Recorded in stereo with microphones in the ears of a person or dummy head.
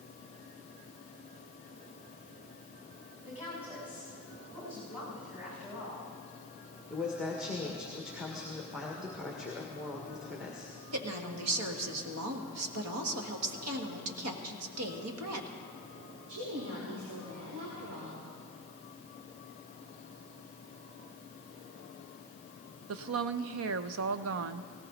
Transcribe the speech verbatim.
The Countess. What was wrong with her after all? It was that change which comes from the final departure of moral youthfulness. It not only serves as lungs, but also helps the animal to catch its daily bread. She may not be so bad after all. The flowing hair was all gone.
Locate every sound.
3.2 s a woman speaking: 5° right (ahead or behind), 8 m
6.9 s a woman speaking: centre (ahead or behind), 1.6 m
10.9 s a woman speaking: 80° right, 1.8 m
16.3 s a woman speaking: 80° right, 3.5 m
22.9 s a woman speaking: 75° right (ahead or behind), 0.6 m